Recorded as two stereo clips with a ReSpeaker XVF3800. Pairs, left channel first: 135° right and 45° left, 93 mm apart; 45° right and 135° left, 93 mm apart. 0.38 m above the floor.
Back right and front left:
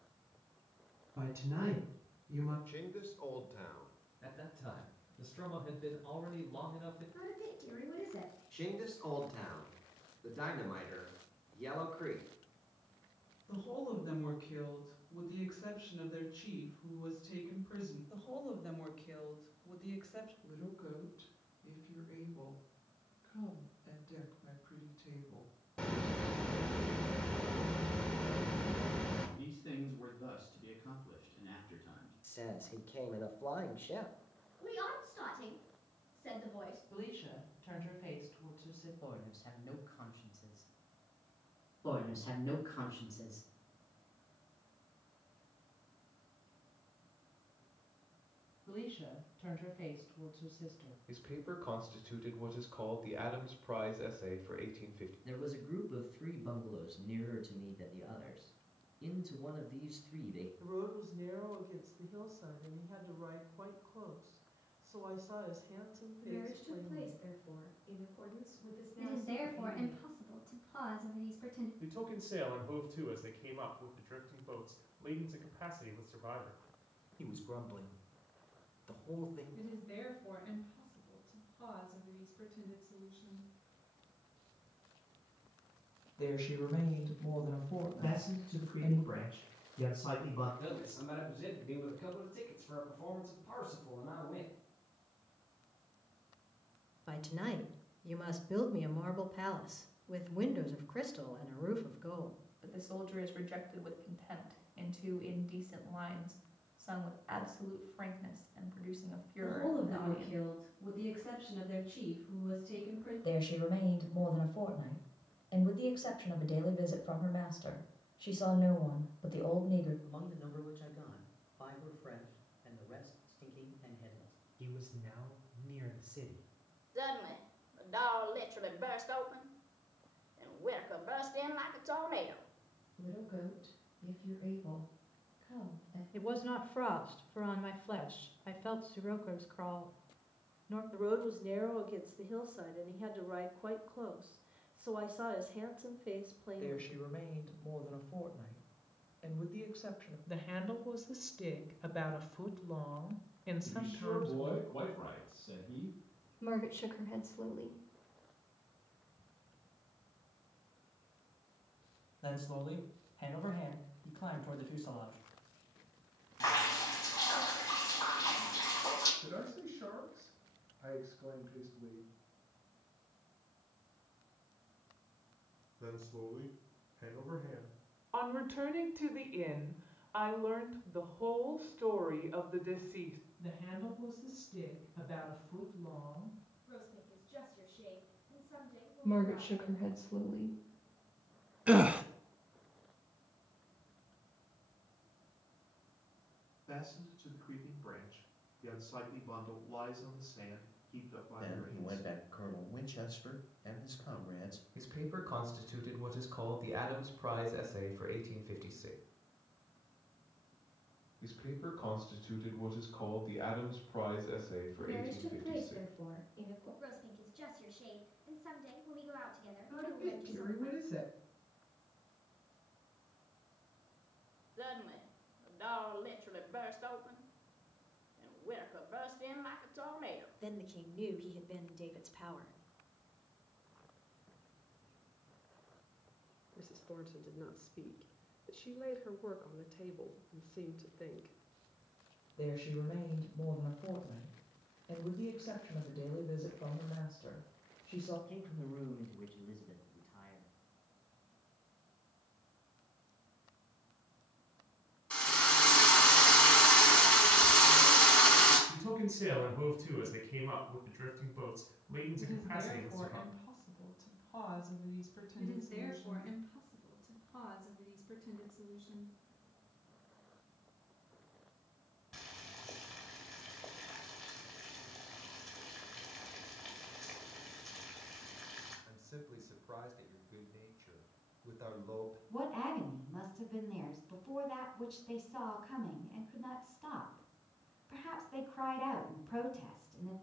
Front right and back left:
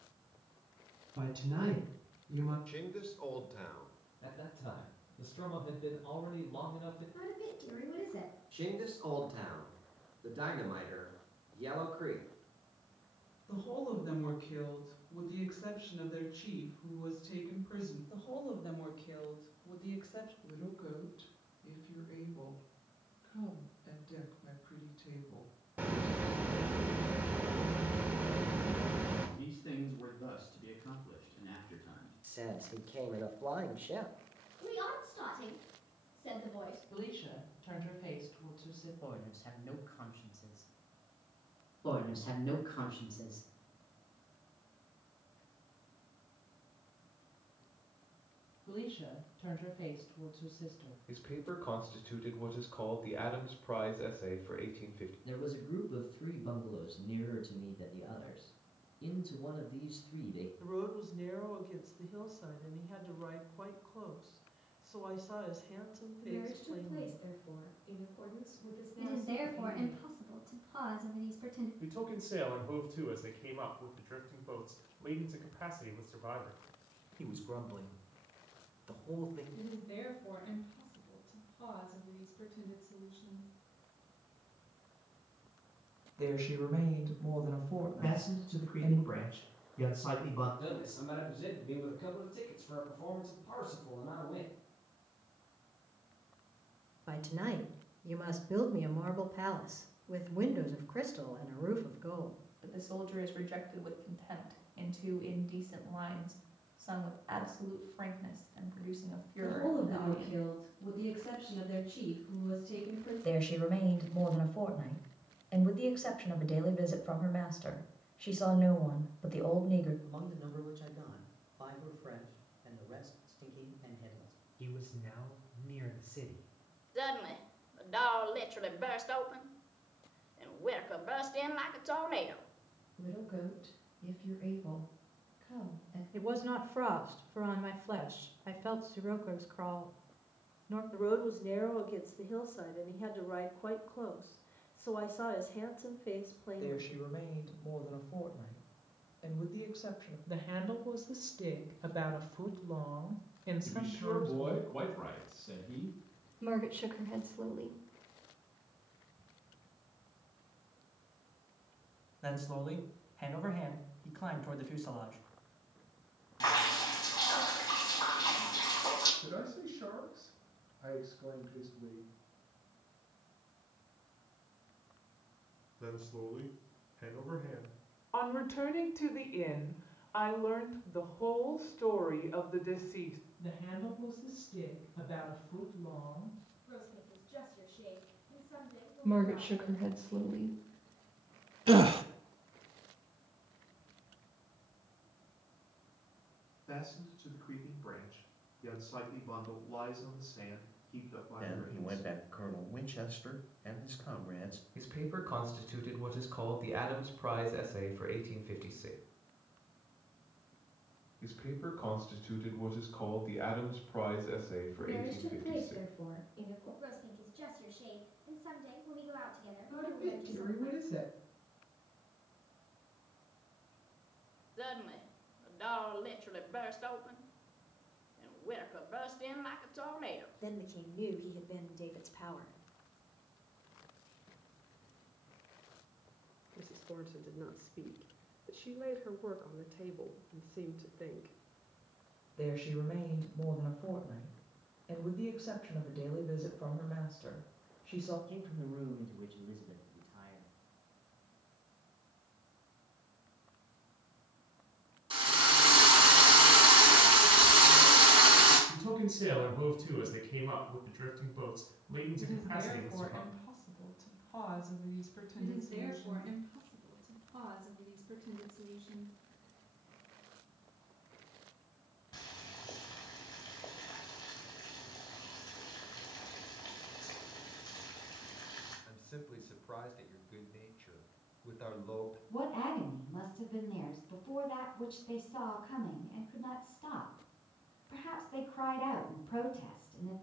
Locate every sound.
1.2 s a woman speaking: 100° left, 3 m
2.7 s a man speaking: 110° right, 1.2 m
4.2 s a man speaking: 55° right, 5 m
7.1 s a woman speaking: 80° right, 3.5 m
8.5 s a man speaking: 140° left, 3 m
13.5 s a woman speaking: 90° right, 4.5 m
18.1 s a woman speaking: 50° right, 1.7 m
20.4 s a woman speaking: 80° right, 3.5 m
25.8 s a hiss: 165° left, 1.1 m
29.4 s a man speaking: 80° right, 4.5 m
32.2 s a man speaking: 175° right, 1.0 m
34.6 s a woman speaking: 60° right, 5 m
36.9 s a woman speaking: 70° right, 3.5 m
39.0 s a woman speaking: 95° right, 1.7 m
41.8 s a woman speaking: 80° right, 4.5 m
48.7 s a woman speaking: 60° right, 3.5 m
51.1 s a man speaking: 15° right, 1.5 m
55.2 s a man speaking: 40° right, 2.5 m
60.6 s a woman speaking: 50° left, 1.4 m
66.2 s a woman speaking: 75° right, 5.5 m
69.0 s a woman speaking: 160° left, 2.5 m
71.8 s a man speaking: 95° left, 1.4 m
77.2 s a man speaking: straight behind, 1.3 m
79.5 s a woman speaking: 60° right, 5.5 m
86.2 s a woman speaking: 175° right, 2 m
88.0 s a man speaking: 110° right, 3.5 m
90.6 s a man speaking: 65° right, 3 m
97.1 s a woman speaking: 135° left, 1.0 m
102.6 s a woman speaking: 120° left, 2.0 m
109.4 s a woman speaking: 65° right, 4.5 m
113.2 s a woman speaking: 125° right, 1.7 m
120.0 s a man speaking: 160° left, 2 m
124.6 s a man speaking: 5° right, 1.2 m
127.0 s a woman speaking: 50° left, 1.0 m
133.0 s a woman speaking: 115° right, 2 m
136.1 s a woman speaking: 165° left, 0.9 m
140.9 s a woman speaking: 15° right, 0.9 m
146.6 s a woman speaking: 60° right, 1.3 m
150.3 s a woman speaking: 130° left, 1.1 m
153.7 s a man speaking: 125° right, 2 m
156.4 s a woman speaking: 170° right, 1.1 m
162.2 s a man speaking: 130° right, 2 m
166.4 s dripping: 85° right, 1.4 m
169.2 s a man speaking: 100° left, 2.5 m
175.8 s a man speaking: 65° left, 1.6 m
178.1 s a woman speaking: 10° right, 1.0 m
183.4 s a woman speaking: 50° right, 3 m
186.7 s a woman speaking: 90° right, 5 m
189.0 s a woman speaking: 155° right, 1.1 m
191.7 s a gasp: 120° left, 0.5 m
196.7 s a man speaking: 85° right, 4 m
201.4 s a man speaking: 115° right, 1.5 m
204.8 s a man speaking: 80° left, 1.6 m
211.2 s a man speaking: 105° right, 2.5 m
214.8 s a woman speaking: 80° right, 5 m
216.8 s a woman speaking: 135° left, 3 m
219.7 s a woman speaking: 60° right, 5 m
224.6 s a woman speaking: 30° left, 0.8 m
230.4 s a woman speaking: 35° right, 0.9 m
236.6 s a woman speaking: 165° left, 0.8 m
242.4 s a woman speaking: 120° right, 1.6 m
248.3 s a man speaking: 150° left, 2.5 m
255.1 s a drill: 150° left, 3 m
258.7 s a man speaking: 105° left, 3 m
262.2 s a woman speaking: 95° right, 2.5 m
265.4 s a woman speaking: 140° left, 2.5 m
272.1 s boiling: 50° right, 2 m
278.9 s a man speaking: 20° left, 1.2 m
282.3 s a woman speaking: 50° right, 3 m